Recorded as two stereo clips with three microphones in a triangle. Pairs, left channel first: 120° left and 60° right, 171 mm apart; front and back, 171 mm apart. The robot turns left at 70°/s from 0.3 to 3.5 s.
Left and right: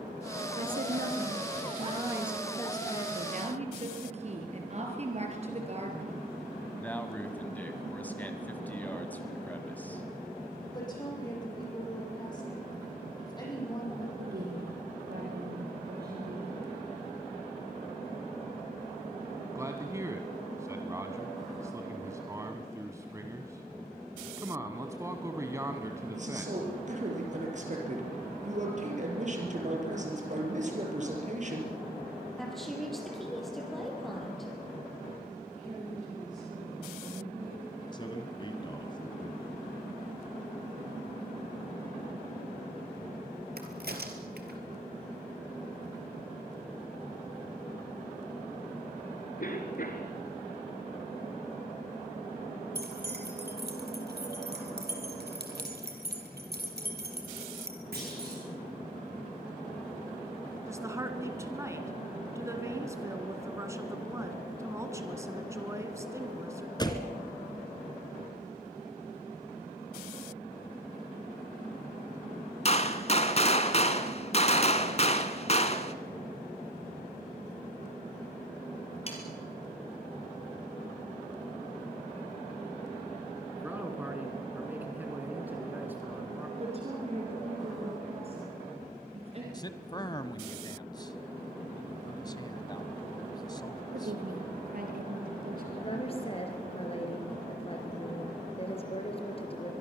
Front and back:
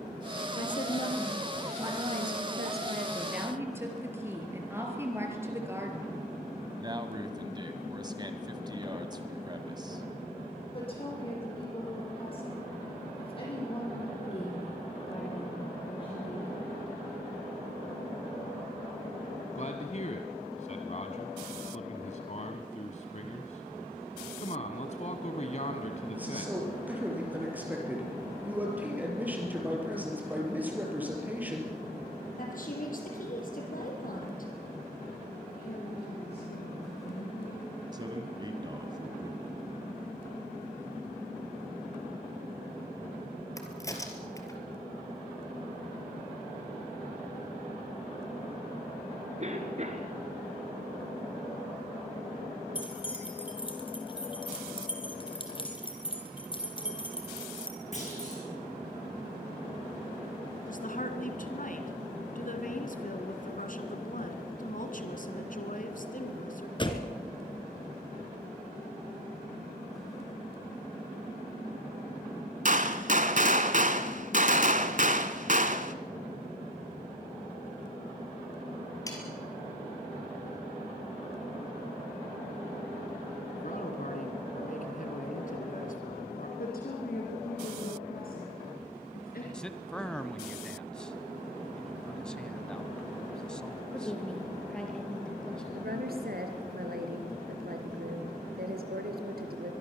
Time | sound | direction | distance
0.6 | a woman speaking | 25° right | 4 m
3.1 | a woman speaking | 80° right | 4.5 m
6.8 | a man speaking | 175° right | 1.5 m
10.7 | a woman speaking | 55° left | 9 m
14.2 | a woman speaking | 60° right | 5 m
19.6 | a man speaking | 5° left | 1.4 m
26.1 | a man speaking | 100° right | 5.5 m
32.4 | a woman speaking | 30° left | 6.5 m
35.5 | a woman speaking | 5° left | 9 m
37.9 | a man speaking | 145° left | 1.5 m
43.6 | a crack | 70° right | 3 m
49.4 | a cough | 140° left | 3.5 m
52.8 | keys jangling | 60° right | 3.5 m
57.9 | a clunk | 45° right | 7 m
60.7 | a woman speaking | 10° left | 2.5 m
66.8 | a door slam | 55° left | 1.8 m
72.7 | a gunshot | 160° left | 1.2 m
79.1 | sawing | 70° left | 4 m
83.5 | a man speaking | 15° left | 2.5 m
86.6 | a woman speaking | 15° right | 2.5 m
89.5 | a man speaking | 80° left | 1.2 m
93.9 | a woman speaking | 85° right | 4 m
95.7 | a woman speaking | 170° left | 3.5 m